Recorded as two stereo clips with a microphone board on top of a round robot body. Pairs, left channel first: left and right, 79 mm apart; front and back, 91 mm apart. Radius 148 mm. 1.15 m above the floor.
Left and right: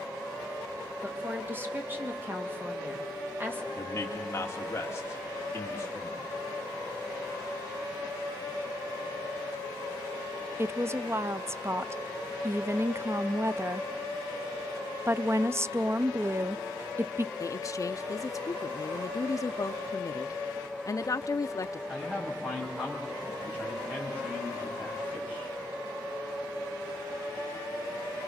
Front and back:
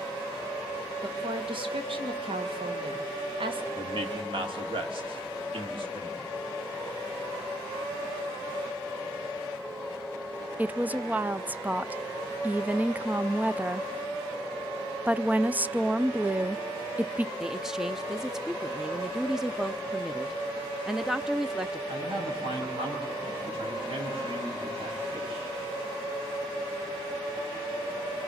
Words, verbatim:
But for a description of California, as we're making mass arrests in this room. It was a wild spot, even in calm weather. But when a storm blew, it be they exchanged visits frequently when the duties of both permitted, and the doctor reflected. I have a fine mountain which I can train to catch fish.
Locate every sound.
1.0 s a woman speaking: 155° right, 2 m
3.8 s a man speaking: 155° left, 2.5 m
10.6 s a woman speaking: 115° right, 0.6 m
17.4 s a woman speaking: 95° left, 0.7 m
21.9 s a man speaking: 160° right, 7.5 m